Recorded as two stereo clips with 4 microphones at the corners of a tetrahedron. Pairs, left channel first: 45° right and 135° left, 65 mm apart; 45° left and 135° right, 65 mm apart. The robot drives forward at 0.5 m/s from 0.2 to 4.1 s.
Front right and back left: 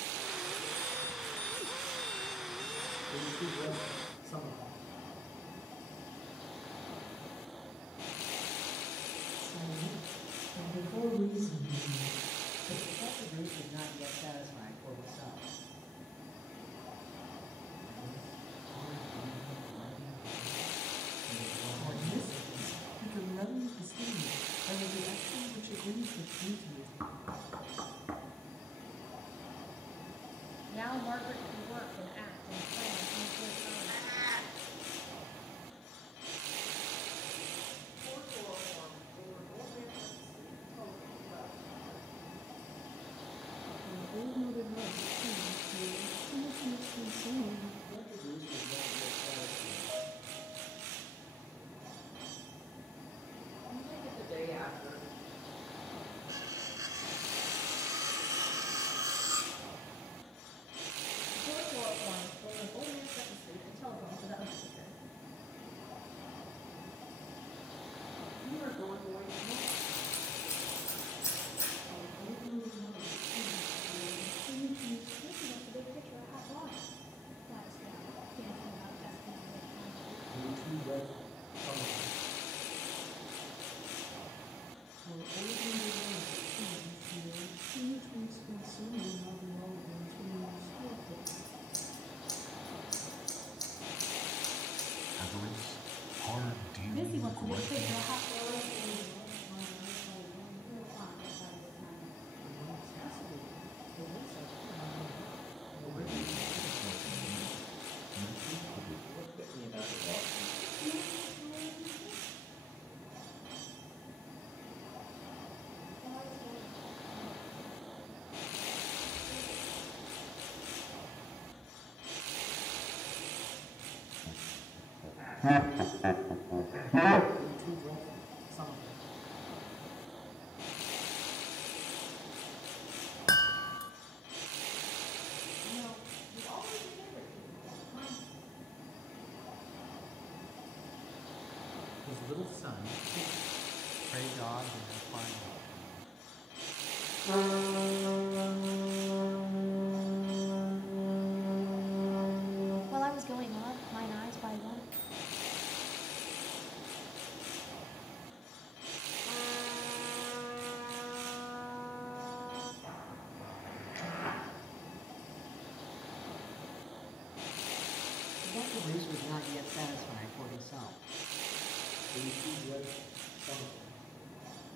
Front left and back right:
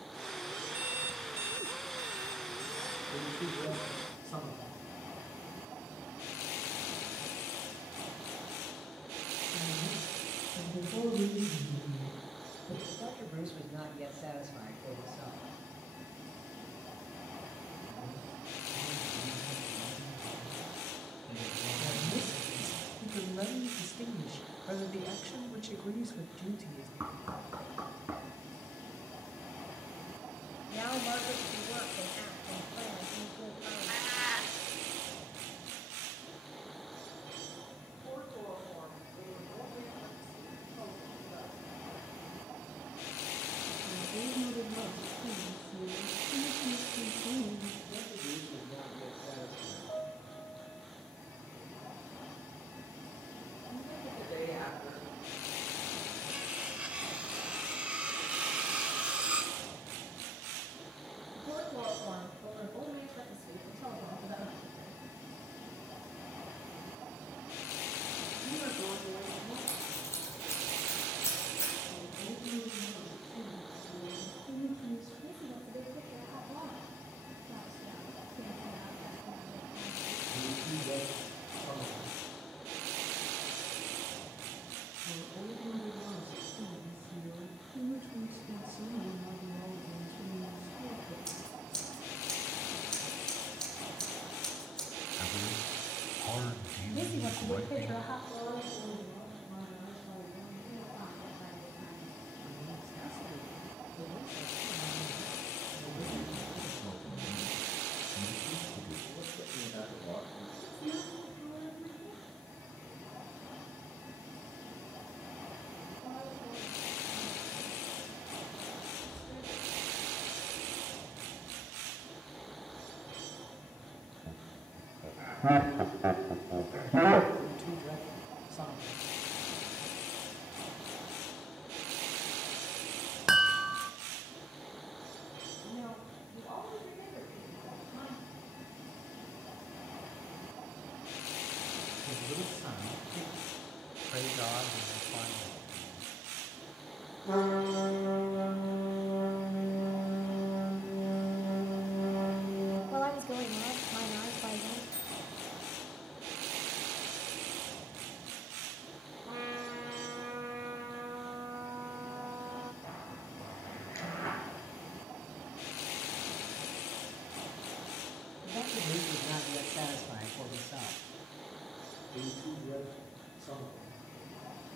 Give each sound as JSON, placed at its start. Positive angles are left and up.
{"t": 0.7, "sound": "an alarm clock", "azimuth_deg": -80, "distance_m": 1.3}
{"t": 3.1, "sound": "a man speaking", "azimuth_deg": -25, "distance_m": 3.5}
{"t": 9.4, "sound": "a woman speaking", "azimuth_deg": -10, "distance_m": 7.5}
{"t": 12.9, "sound": "a man speaking", "azimuth_deg": 170, "distance_m": 1.7}
{"t": 17.9, "sound": "a man speaking", "azimuth_deg": -5, "distance_m": 8.5}
{"t": 21.8, "sound": "a woman speaking", "azimuth_deg": 130, "distance_m": 1.7}
{"t": 27.0, "sound": "knocking", "azimuth_deg": -175, "distance_m": 3.0}
{"t": 30.7, "sound": "a woman speaking", "azimuth_deg": 20, "distance_m": 1.2}
{"t": 33.9, "sound": "a cat meowing", "azimuth_deg": 135, "distance_m": 1.0}
{"t": 37.9, "sound": "a woman speaking", "azimuth_deg": 0, "distance_m": 8.5}
{"t": 43.9, "sound": "a woman speaking", "azimuth_deg": 165, "distance_m": 3.5}
{"t": 47.8, "sound": "a man speaking", "azimuth_deg": -15, "distance_m": 5.5}
{"t": 49.9, "sound": "a piano", "azimuth_deg": 70, "distance_m": 4.0}
{"t": 53.7, "sound": "a woman speaking", "azimuth_deg": 25, "distance_m": 7.5}
{"t": 56.3, "sound": "cutlery clinking", "azimuth_deg": 155, "distance_m": 1.6}
{"t": 61.4, "sound": "a woman speaking", "azimuth_deg": -125, "distance_m": 2.5}
{"t": 68.3, "sound": "a woman speaking", "azimuth_deg": -5, "distance_m": 3.5}
{"t": 69.7, "sound": "scissors", "azimuth_deg": 0, "distance_m": 8.5}
{"t": 71.9, "sound": "a woman speaking", "azimuth_deg": 45, "distance_m": 7.0}
{"t": 75.2, "sound": "a woman speaking", "azimuth_deg": -135, "distance_m": 4.0}
{"t": 80.3, "sound": "a man speaking", "azimuth_deg": 45, "distance_m": 9.0}
{"t": 85.0, "sound": "a woman speaking", "azimuth_deg": 165, "distance_m": 3.0}
{"t": 91.2, "sound": "scissors", "azimuth_deg": -30, "distance_m": 4.5}
{"t": 95.2, "sound": "a man speaking", "azimuth_deg": 30, "distance_m": 1.3}
{"t": 96.9, "sound": "a woman speaking", "azimuth_deg": 70, "distance_m": 1.3}
{"t": 98.3, "sound": "a woman speaking", "azimuth_deg": 5, "distance_m": 7.5}
{"t": 100.7, "sound": "a woman speaking", "azimuth_deg": -15, "distance_m": 6.5}
{"t": 102.4, "sound": "a man speaking", "azimuth_deg": -100, "distance_m": 4.5}
{"t": 105.8, "sound": "a man speaking", "azimuth_deg": 70, "distance_m": 2.5}
{"t": 109.1, "sound": "a man speaking", "azimuth_deg": 65, "distance_m": 4.0}
{"t": 110.6, "sound": "a woman speaking", "azimuth_deg": 5, "distance_m": 4.0}
{"t": 116.0, "sound": "a woman speaking", "azimuth_deg": 10, "distance_m": 7.0}
{"t": 119.0, "sound": "keys jangling", "azimuth_deg": 0, "distance_m": 4.0}
{"t": 124.3, "sound": "laughter", "azimuth_deg": -135, "distance_m": 1.2}
{"t": 127.4, "sound": "a man speaking", "azimuth_deg": 150, "distance_m": 1.7}
{"t": 133.3, "sound": "a chime", "azimuth_deg": -55, "distance_m": 0.6}
{"t": 135.6, "sound": "a woman speaking", "azimuth_deg": 30, "distance_m": 7.0}
{"t": 142.1, "sound": "a man speaking", "azimuth_deg": 180, "distance_m": 3.0}
{"t": 144.1, "sound": "a man speaking", "azimuth_deg": -125, "distance_m": 1.2}
{"t": 147.2, "sound": "a trumpet", "azimuth_deg": 25, "distance_m": 5.0}
{"t": 152.9, "sound": "a woman speaking", "azimuth_deg": 65, "distance_m": 1.0}
{"t": 154.9, "sound": "a microwave", "azimuth_deg": 25, "distance_m": 5.0}
{"t": 159.3, "sound": "a trumpet", "azimuth_deg": -115, "distance_m": 2.5}
{"t": 162.8, "sound": "a zipper", "azimuth_deg": 10, "distance_m": 6.0}
{"t": 168.4, "sound": "a man speaking", "azimuth_deg": -110, "distance_m": 1.6}
{"t": 172.1, "sound": "a man speaking", "azimuth_deg": 60, "distance_m": 5.0}